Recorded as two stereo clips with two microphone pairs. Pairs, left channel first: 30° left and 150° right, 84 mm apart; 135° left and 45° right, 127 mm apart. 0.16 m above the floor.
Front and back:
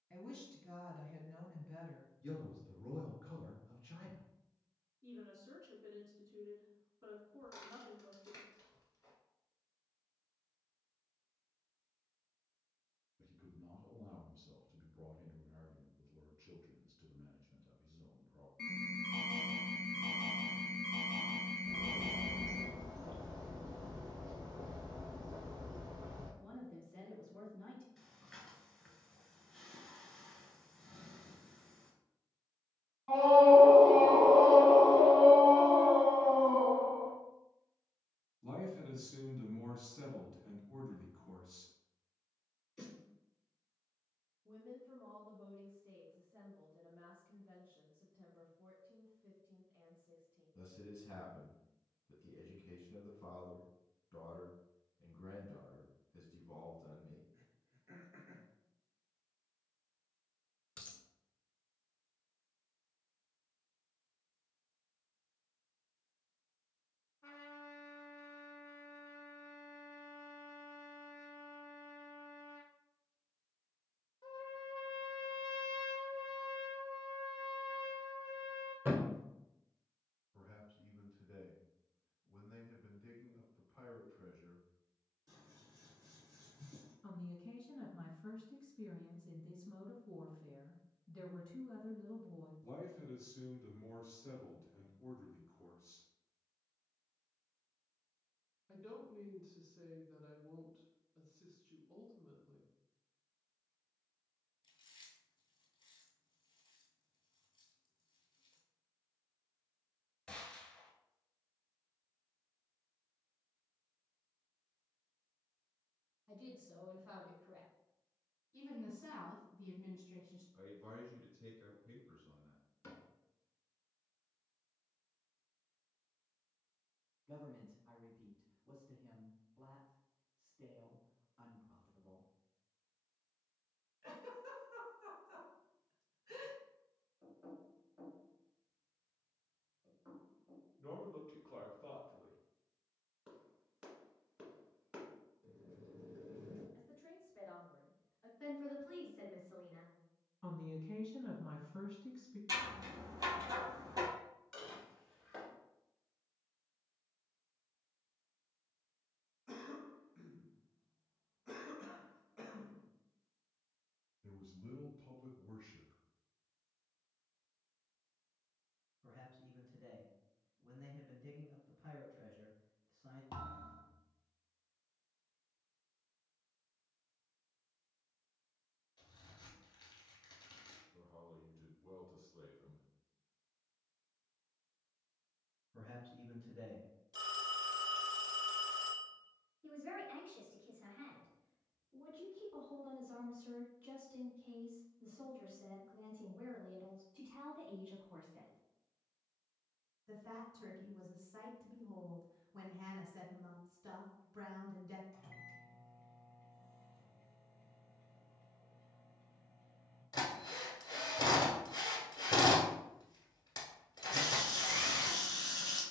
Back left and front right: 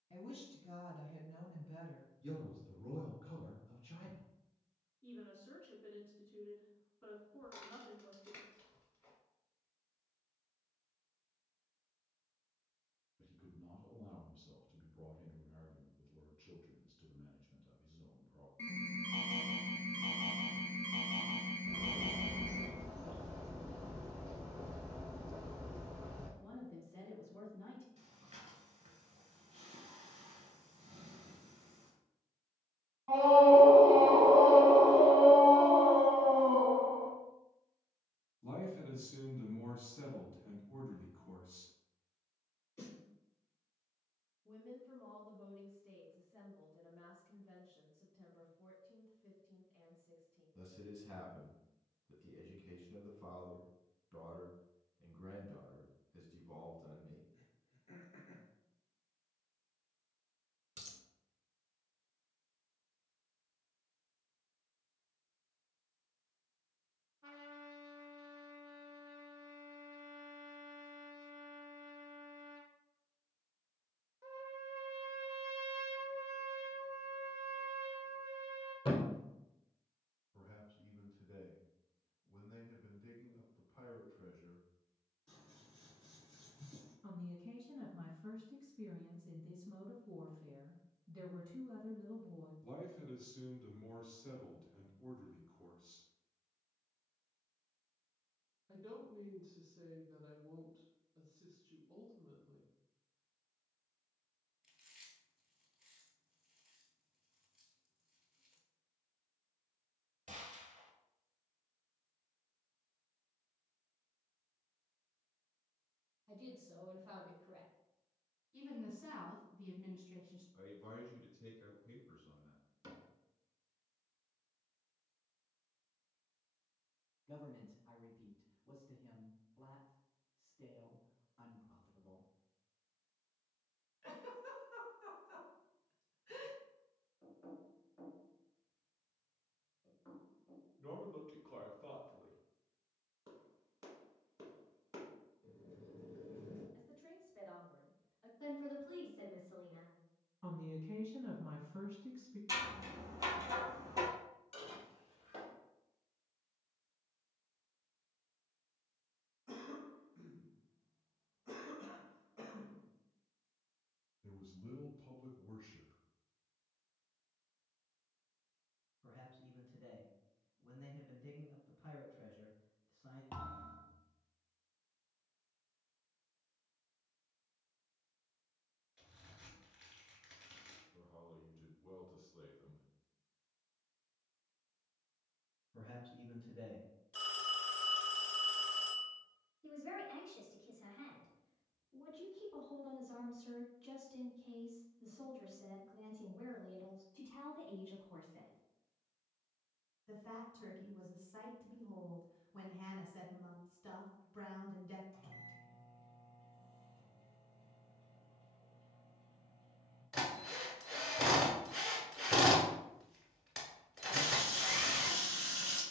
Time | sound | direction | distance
0.1 | a woman speaking | 110° left | 1.8 m
2.2 | a man speaking | 100° left | 1.8 m
5.0 | a woman speaking | 155° right | 1.4 m
7.4 | a crack | 65° left | 1.3 m
13.2 | a man speaking | 155° right | 2.0 m
18.6 | an alarm | 105° left | 1.2 m
21.6 | a bird | 155° right | 1.3 m
26.4 | a woman speaking | 95° left | 1.2 m
28.0 | breathing | 55° right | 0.7 m
33.1 | a scream | 50° right | 1.2 m
38.4 | a man speaking | 125° left | 1.1 m
42.8 | a snare drum | 115° left | 1.3 m
44.5 | a woman speaking | 150° right | 1.0 m
50.5 | a man speaking | 40° left | 1.8 m
57.3 | throat clearing | 160° left | 0.9 m
60.8 | a dropped coin | 40° right | 0.5 m
67.2 | a trumpet | straight ahead | 0.5 m
74.2 | a trumpet | 20° left | 0.6 m
78.8 | a thud | 160° left | 0.7 m
80.3 | a man speaking | 135° left | 1.7 m
85.3 | scissors | 145° right | 1.8 m
87.0 | a woman speaking | 40° right | 1.4 m
92.6 | a man speaking | 55° left | 1.3 m
98.7 | a woman speaking | 70° right | 1.5 m
104.6 | chewing | 40° left | 0.8 m
110.3 | a gunshot | 45° right | 0.6 m
116.3 | a woman speaking | 90° right | 1.7 m
118.5 | a woman speaking | 25° left | 1.7 m
120.5 | a man speaking | 165° left | 1.9 m
122.8 | a cupboard door | straight ahead | 1.0 m
127.3 | a man speaking | 150° left | 1.3 m
134.0 | a giggle | 165° right | 1.8 m
137.2 | knocking | 165° right | 1.8 m
140.8 | a man speaking | 50° left | 1.1 m
143.3 | a clap | 80° right | 1.1 m
145.4 | boiling | straight behind | 1.6 m
146.7 | a woman speaking | 60° left | 1.4 m
148.4 | a woman speaking | 110° left | 1.6 m
150.4 | a woman speaking | 25° right | 1.1 m
152.5 | scissors | 110° right | 0.7 m
154.5 | dishes clattering | 115° left | 1.5 m
159.5 | a cough | 70° right | 1.2 m
164.2 | a man speaking | 135° left | 1.9 m
169.0 | a man speaking | 160° right | 2.0 m
173.3 | a thud | 55° left | 0.6 m
179.0 | a crack | 40° left | 0.9 m
180.9 | a man speaking | 150° right | 1.8 m
185.7 | a man speaking | 115° left | 2.0 m
187.1 | a phone ringing | 150° right | 1.1 m
189.6 | a man speaking | 165° left | 1.5 m
191.9 | a woman speaking | 130° right | 1.4 m
197.1 | a woman speaking | 165° left | 1.0 m
200.1 | a woman speaking | 155° right | 2.0 m
205.1 | a microwave | 110° left | 1.8 m
210.1 | a drill | 45° left | 1.1 m
214.1 | a running tap | 30° left | 1.3 m